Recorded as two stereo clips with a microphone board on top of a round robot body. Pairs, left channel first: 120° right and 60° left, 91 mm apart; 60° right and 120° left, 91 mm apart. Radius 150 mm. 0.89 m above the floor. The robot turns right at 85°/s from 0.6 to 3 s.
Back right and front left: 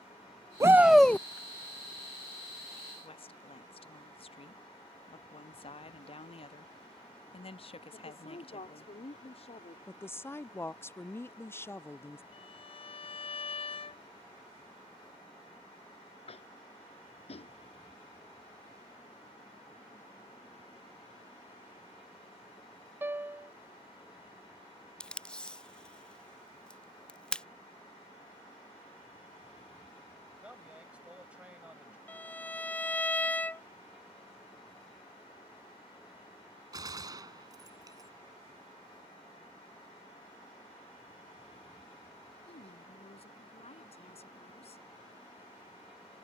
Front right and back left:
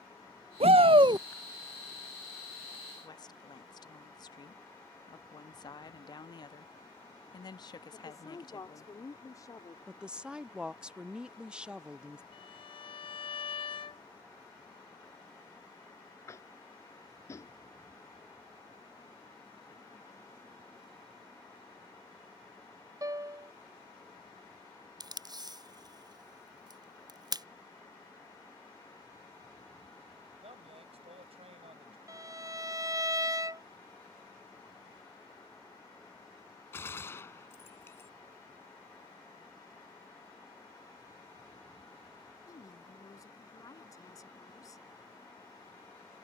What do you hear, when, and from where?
0.6 s a shout: 120° left; by 1.3 s 175° left
3.0 s a woman speaking: 105° right
7.9 s a woman speaking: 115° right
9.9 s a woman speaking: 165° right
12.3 s a violin: 95° right
16.3 s tapping: 120° right
23.0 s a piano: 110° left
25.0 s tape being pulled: 160° left
30.4 s a man speaking: 140° left
32.1 s a violin: 170° left
36.7 s a gunshot: 10° left
42.5 s a woman speaking: 115° right